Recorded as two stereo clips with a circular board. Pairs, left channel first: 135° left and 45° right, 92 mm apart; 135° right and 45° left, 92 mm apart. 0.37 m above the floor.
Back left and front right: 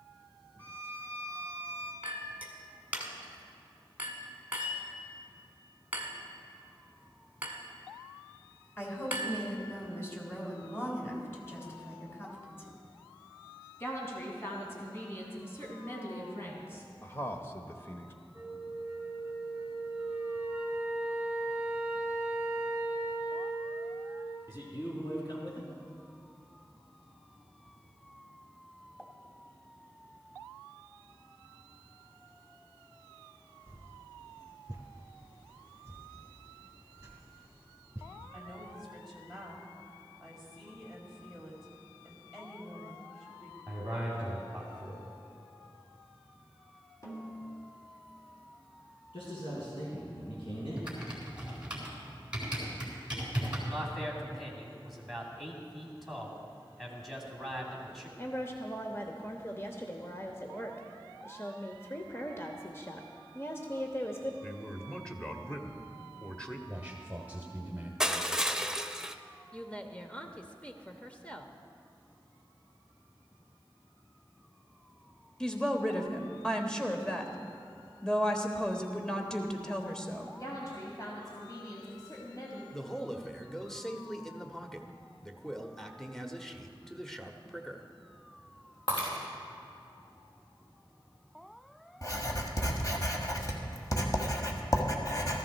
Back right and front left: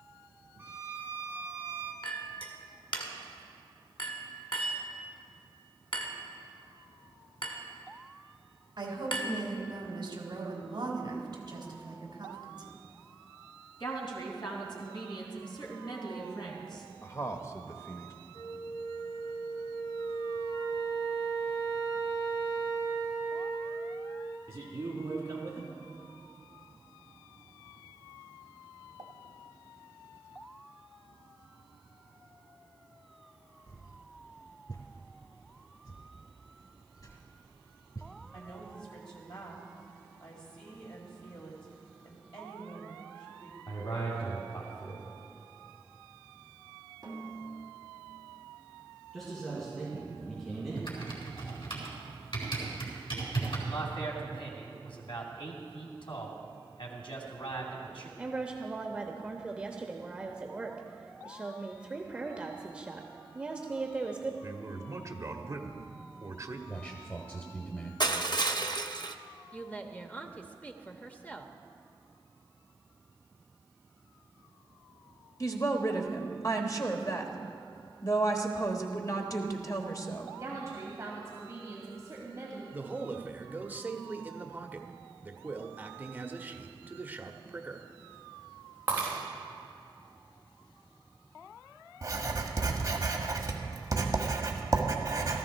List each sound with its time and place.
0.6 s a violin: 90° left, 1.6 m
2.0 s a clink: 115° right, 1.7 m
8.8 s a woman speaking: 75° left, 3 m
13.8 s a woman speaking: 165° right, 3 m
17.0 s a man speaking: 175° right, 1.1 m
18.3 s a flute: 115° right, 4 m
24.5 s a man speaking: 100° left, 4 m
29.0 s a pop: 60° left, 1.7 m
33.7 s a whoosh: 100° right, 3 m
38.3 s a woman speaking: 135° right, 1.9 m
43.7 s a man speaking: 130° right, 2.5 m
47.0 s a snare drum: 85° left, 3 m
49.1 s a man speaking: 140° left, 3.5 m
50.8 s typing on a keyboard: 120° right, 4 m
53.7 s a man speaking: 135° right, 2.5 m
58.2 s a woman speaking: 110° left, 0.9 m
64.4 s a man speaking: 65° left, 1.1 m
66.7 s a man speaking: 90° right, 1.6 m
68.0 s crushing: 125° right, 0.6 m
69.5 s a woman speaking: 175° right, 0.9 m
75.4 s a woman speaking: 145° right, 1.3 m
80.4 s a woman speaking: 95° left, 2 m
82.7 s a man speaking: 60° left, 1.0 m
88.9 s breaking glass: 110° left, 4.5 m
92.0 s writing: 90° left, 1.5 m